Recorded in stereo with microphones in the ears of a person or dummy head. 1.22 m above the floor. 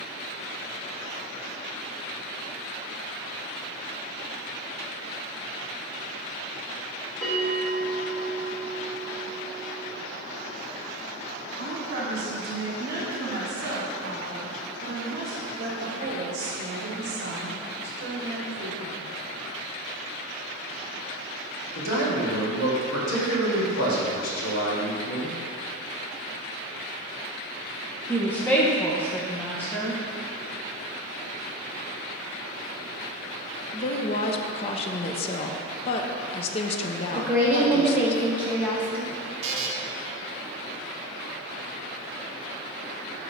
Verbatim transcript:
The dining room looked particularly pleasant this July evening. He was faithful, said the master. A very wise precaution in itself, but as things turned out... A great innovation, curiosity.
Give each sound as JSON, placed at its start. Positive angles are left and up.
{"t": 7.2, "sound": "a bell", "side_deg": 10, "distance_m": 2.0}
{"t": 11.6, "sound": "a woman speaking", "side_deg": -55, "distance_m": 1.7}
{"t": 15.6, "sound": "a woman speaking", "side_deg": -50, "distance_m": 1.3}
{"t": 21.8, "sound": "a man speaking", "side_deg": 80, "distance_m": 1.7}
{"t": 28.1, "sound": "a woman speaking", "side_deg": 15, "distance_m": 0.9}
{"t": 33.7, "sound": "a woman speaking", "side_deg": 30, "distance_m": 0.5}
{"t": 37.1, "sound": "a woman speaking", "side_deg": -5, "distance_m": 0.9}
{"t": 39.4, "sound": "a buzzer", "side_deg": -35, "distance_m": 0.7}